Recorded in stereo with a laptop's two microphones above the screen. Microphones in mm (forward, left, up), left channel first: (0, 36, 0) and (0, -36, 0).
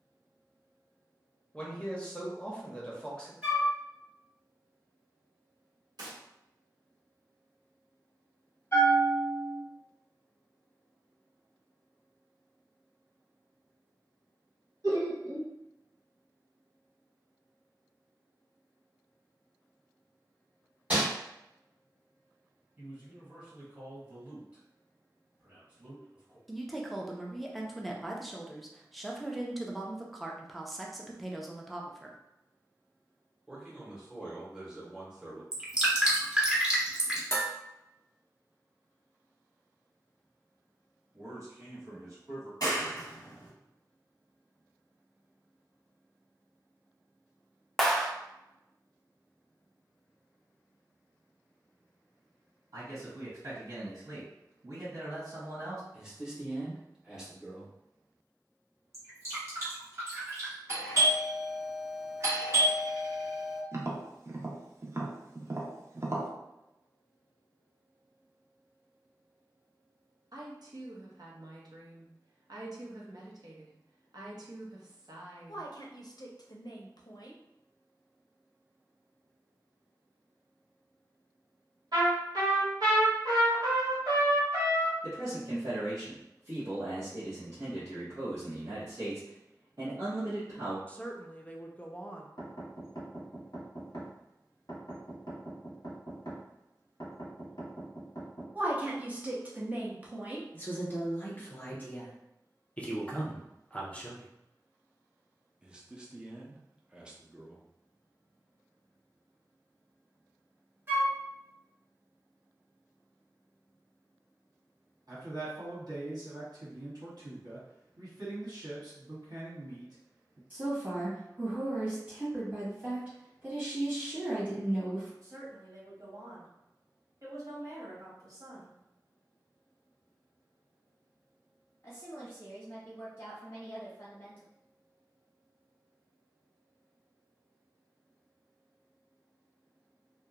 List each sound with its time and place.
1.5 s a man speaking: 15° left (ahead or behind), 0.8 m
3.4 s a flute: 20° right (ahead or behind), 1.4 m
6.0 s a gunshot: 75° right (ahead or behind), 1.0 m
8.7 s a bell: 35° left (ahead or behind), 0.8 m
14.8 s laughter: 50° right (ahead or behind), 0.6 m
20.9 s crumpling: 20° right (ahead or behind), 1.2 m
22.8 s a man speaking: 20° right (ahead or behind), 1.5 m
26.5 s a woman speaking: centre (ahead or behind), 0.5 m
33.5 s a man speaking: 5° right (ahead or behind), 1.0 m
35.5 s dripping: 15° right (ahead or behind), 0.8 m
37.3 s dishes clattering: 40° left (ahead or behind), 0.6 m
41.1 s a man speaking: 45° right (ahead or behind), 1.0 m
42.6 s a clap: 55° left (ahead or behind), 1.0 m
47.8 s a clap: 5° left (ahead or behind), 0.5 m
52.7 s a man speaking: 60° right (ahead or behind), 1.5 m
55.9 s a man speaking: 10° right (ahead or behind), 1.0 m
58.9 s dripping: 40° right (ahead or behind), 1.2 m
60.7 s a doorbell: 35° right (ahead or behind), 1.6 m
63.7 s tapping: 45° right (ahead or behind), 0.5 m
70.3 s a woman speaking: 65° right (ahead or behind), 0.7 m
75.5 s a woman speaking: 65° left (ahead or behind), 0.6 m
81.9 s a trumpet: 75° right (ahead or behind), 1.0 m
85.0 s a man speaking: 40° right (ahead or behind), 0.9 m
90.9 s a woman speaking: 15° left (ahead or behind), 0.5 m
92.4 s knocking: 60° left (ahead or behind), 1.0 m
98.5 s a woman speaking: 20° right (ahead or behind), 0.7 m
100.5 s a woman speaking: 25° left (ahead or behind), 0.7 m
102.8 s a man speaking: 20° left (ahead or behind), 0.6 m
105.6 s a man speaking: 15° right (ahead or behind), 0.5 m
110.9 s a flute: 30° right (ahead or behind), 1.0 m
115.1 s a man speaking: 70° right (ahead or behind), 1.5 m
120.5 s a woman speaking: 20° right (ahead or behind), 1.5 m
125.2 s a woman speaking: 50° right (ahead or behind), 1.3 m
131.8 s a woman speaking: 35° left (ahead or behind), 1.2 m